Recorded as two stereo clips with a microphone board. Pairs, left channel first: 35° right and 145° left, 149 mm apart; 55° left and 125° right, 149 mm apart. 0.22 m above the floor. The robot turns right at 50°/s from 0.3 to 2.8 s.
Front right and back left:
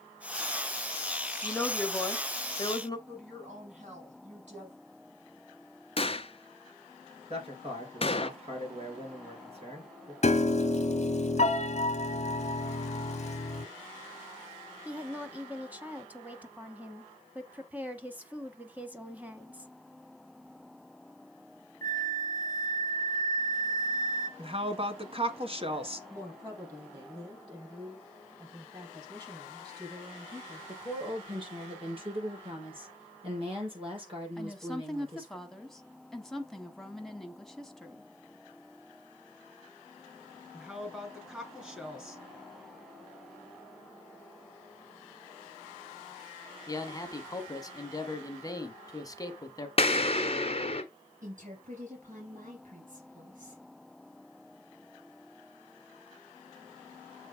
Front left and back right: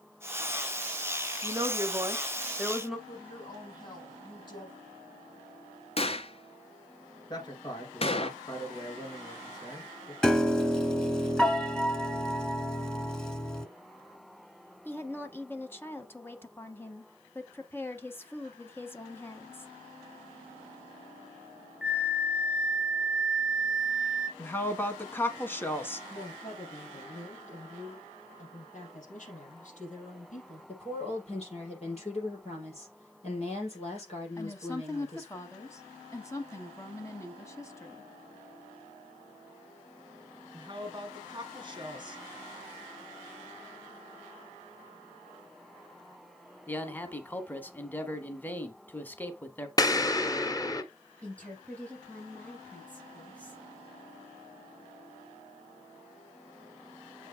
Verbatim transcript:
You know, dear boy, there was no of your own hell. You just... Chapter five is titled Where Women Are Concerned. He had not even a child to wait upon him, but prepared his food with his own hands. And how about the cockle shells? More probably they lived and grew and came back as missionaries to their own people. The poor old pensioner had been true to her promise, and man's last garden was blooming. I knew something of the fathers, and something of Roman and English history. And how about the cockle shells? The unhappy culprits endeavored in vain to escape with their... Interpreted upon my principles.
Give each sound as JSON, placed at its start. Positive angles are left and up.
{"t": 1.4, "sound": "a woman speaking", "azimuth_deg": -105, "distance_m": 1.1}
{"t": 3.1, "sound": "a woman speaking", "azimuth_deg": 110, "distance_m": 6.5}
{"t": 6.0, "sound": "a gunshot", "azimuth_deg": 10, "distance_m": 0.7}
{"t": 7.3, "sound": "a man speaking", "azimuth_deg": 110, "distance_m": 3.5}
{"t": 10.2, "sound": "a piano", "azimuth_deg": -30, "distance_m": 1.1}
{"t": 14.8, "sound": "a woman speaking", "azimuth_deg": 90, "distance_m": 1.1}
{"t": 21.8, "sound": "a flute", "azimuth_deg": -55, "distance_m": 1.0}
{"t": 24.4, "sound": "a woman speaking", "azimuth_deg": 125, "distance_m": 1.4}
{"t": 26.1, "sound": "a woman speaking", "azimuth_deg": 85, "distance_m": 4.5}
{"t": 30.7, "sound": "a woman speaking", "azimuth_deg": 95, "distance_m": 5.5}
{"t": 34.4, "sound": "a woman speaking", "azimuth_deg": 45, "distance_m": 1.2}
{"t": 40.5, "sound": "a woman speaking", "azimuth_deg": -135, "distance_m": 1.7}
{"t": 46.7, "sound": "a man speaking", "azimuth_deg": -10, "distance_m": 1.2}
{"t": 49.8, "sound": "an explosion", "azimuth_deg": -5, "distance_m": 1.2}
{"t": 51.2, "sound": "a woman speaking", "azimuth_deg": 135, "distance_m": 3.5}